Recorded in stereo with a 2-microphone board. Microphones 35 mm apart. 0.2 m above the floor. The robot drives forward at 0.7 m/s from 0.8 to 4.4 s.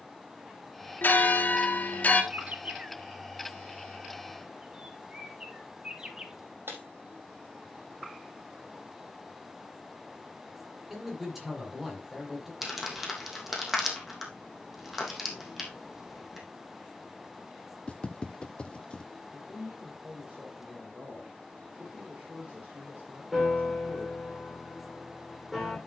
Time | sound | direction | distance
1.0 | a bell | 60° left (ahead or behind) | 1.9 m
2.3 | a bird | 50° right (ahead or behind) | 0.9 m
6.7 | breaking glass | 80° right | 5 m
10.9 | a man speaking | 5° right (ahead or behind) | 6 m
12.6 | crumpling | 5° right (ahead or behind) | 3.5 m
17.9 | footsteps | 25° left (ahead or behind) | 0.8 m
19.3 | a man speaking | 35° right (ahead or behind) | 4 m
23.3 | a piano | centre (ahead or behind) | 5 m